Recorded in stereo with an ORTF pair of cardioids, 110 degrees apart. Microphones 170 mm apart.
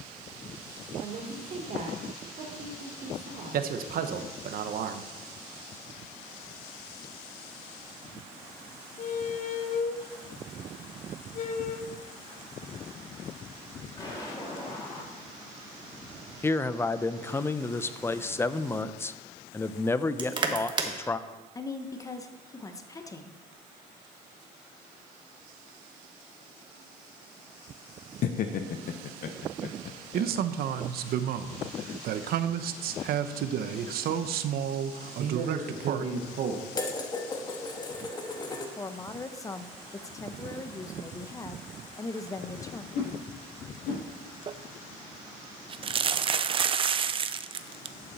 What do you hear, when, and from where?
1.0 s a woman speaking: 50° right, 3 m
3.5 s a man speaking: 60° right, 1.1 m
9.0 s a squeak: 50° left, 0.9 m
14.0 s an explosion: 25° left, 3.5 m
16.4 s a man speaking: 15° left, 0.6 m
20.2 s crushing: 30° right, 1.4 m
21.6 s a woman speaking: 20° left, 1.2 m
28.2 s laughter: 55° left, 0.8 m
30.1 s a man speaking: 65° right, 0.8 m
35.2 s a man speaking: 60° right, 1.3 m
36.8 s dishes clattering: 25° left, 1.3 m
38.8 s a woman speaking: 20° left, 0.8 m
42.9 s a whoosh: 65° left, 5 m
44.5 s crumpling: 30° right, 0.5 m